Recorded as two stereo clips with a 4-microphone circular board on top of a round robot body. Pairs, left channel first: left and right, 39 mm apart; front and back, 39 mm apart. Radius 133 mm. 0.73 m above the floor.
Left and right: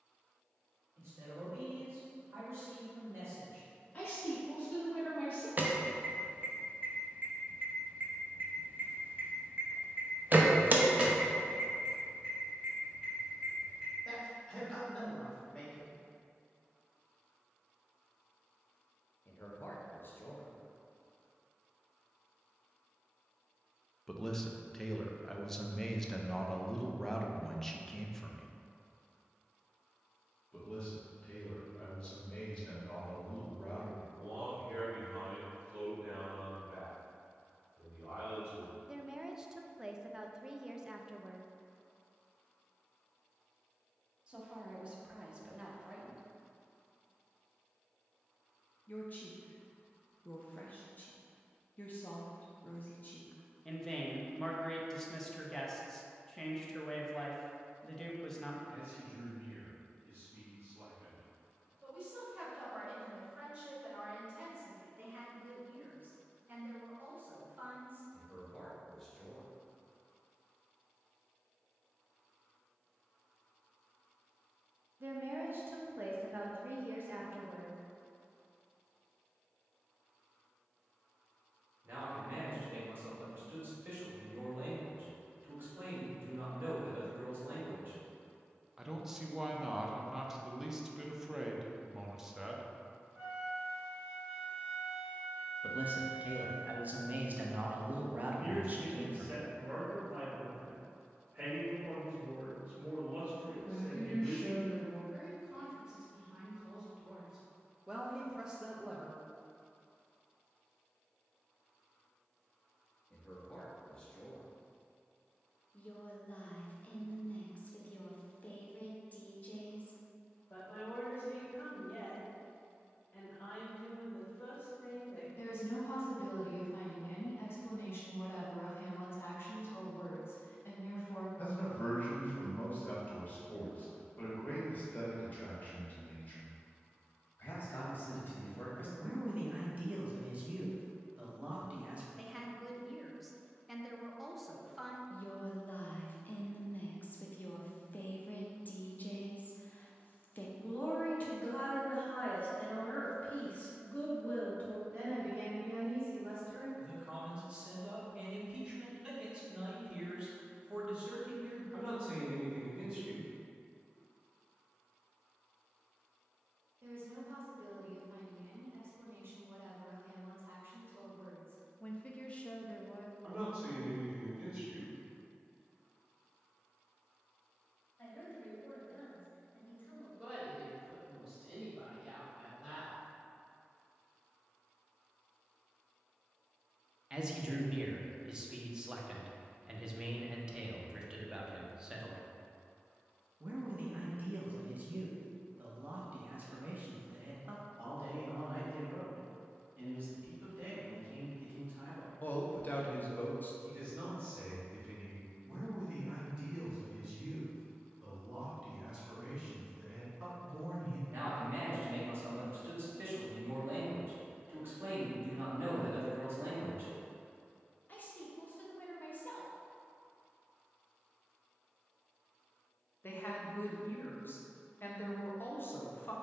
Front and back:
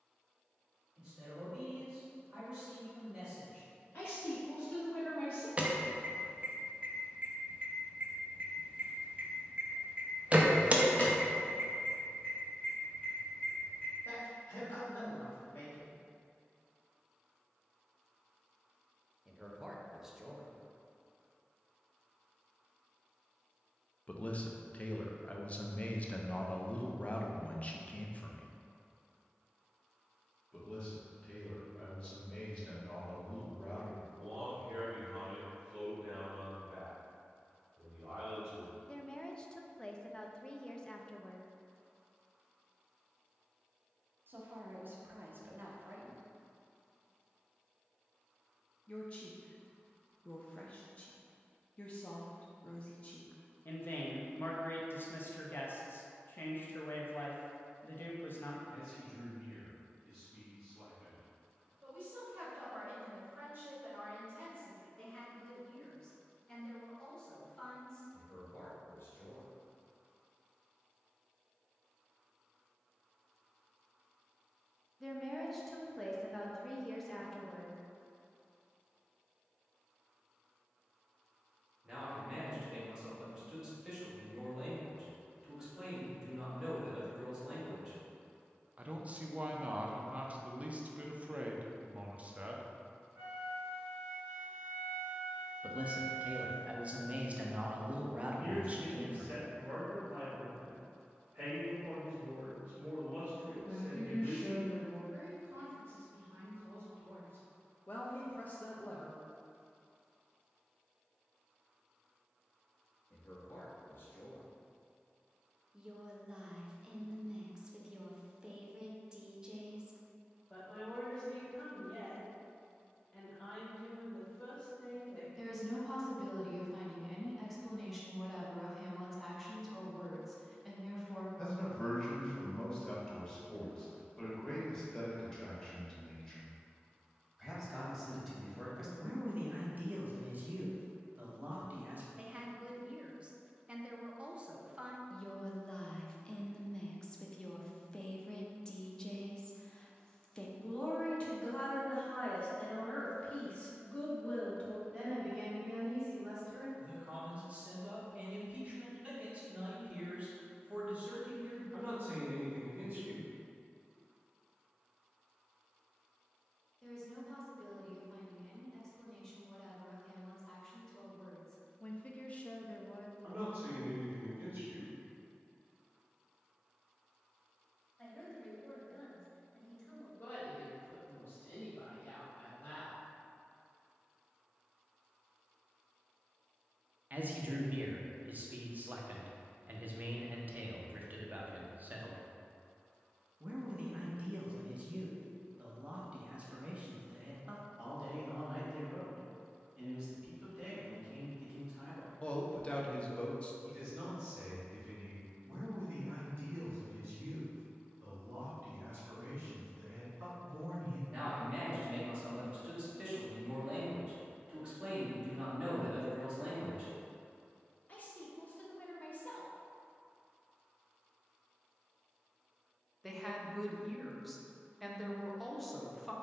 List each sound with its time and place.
1.0 s a man speaking: 115° right, 1.8 m
3.9 s a woman speaking: 35° left, 0.9 m
5.6 s an alarm: 125° right, 0.5 m
11.0 s an alarm: 40° right, 0.9 m
14.1 s a man speaking: 15° left, 1.6 m
19.2 s a man speaking: 100° left, 0.7 m
24.1 s a man speaking: 15° left, 0.5 m
30.5 s a man speaking: 40° left, 1.1 m
34.1 s a man speaking: 120° right, 1.9 m
38.9 s a woman speaking: 35° right, 0.5 m
44.3 s a woman speaking: 155° right, 0.7 m
48.9 s a woman speaking: 50° left, 0.5 m
53.6 s a man speaking: 10° left, 0.8 m
58.7 s a man speaking: 90° right, 1.7 m
61.8 s a woman speaking: 145° right, 1.7 m
65.0 s a woman speaking: 70° right, 1.1 m
68.1 s a man speaking: 5° left, 1.4 m
75.0 s a woman speaking: 85° right, 0.8 m
81.8 s a man speaking: 110° right, 1.5 m
88.8 s a man speaking: 165° right, 0.6 m
93.2 s a flute: 150° right, 1.7 m
95.6 s a man speaking: 130° right, 0.6 m
98.3 s a man speaking: 145° right, 1.6 m
103.7 s a woman speaking: 25° left, 1.5 m
105.1 s a woman speaking: 165° right, 1.5 m
107.9 s a woman speaking: 25° right, 0.5 m
113.1 s a man speaking: 20° left, 1.1 m
115.7 s a woman speaking: 115° left, 0.8 m
120.5 s a woman speaking: 60° left, 1.5 m
125.4 s a woman speaking: 85° left, 1.1 m
131.4 s a man speaking: 65° left, 1.3 m
137.4 s a man speaking: 85° left, 1.1 m
139.0 s a man speaking: 140° right, 0.9 m
142.2 s a woman speaking: straight behind, 0.6 m
145.1 s a woman speaking: 65° left, 0.6 m
150.6 s a woman speaking: 45° left, 1.2 m
154.9 s a woman speaking: 115° right, 1.9 m
156.8 s a man speaking: 145° right, 1.1 m
161.7 s a man speaking: 145° right, 1.7 m
166.8 s a woman speaking: 80° right, 1.1 m
171.8 s a woman speaking: 40° left, 0.5 m
173.2 s a man speaking: 150° right, 1.8 m
178.0 s a woman speaking: 70° left, 1.4 m
180.2 s a woman speaking: 5° right, 1.2 m
187.1 s a man speaking: 155° right, 0.6 m
193.4 s a man speaking: 130° right, 0.6 m
197.8 s a man speaking: 120° right, 1.7 m
202.2 s a man speaking: 55° left, 0.7 m
203.6 s a man speaking: 115° right, 1.9 m
205.4 s a man speaking: 155° right, 1.8 m
211.1 s a man speaking: 120° right, 1.5 m
217.9 s a woman speaking: 45° left, 0.9 m
223.0 s a woman speaking: 90° left, 0.7 m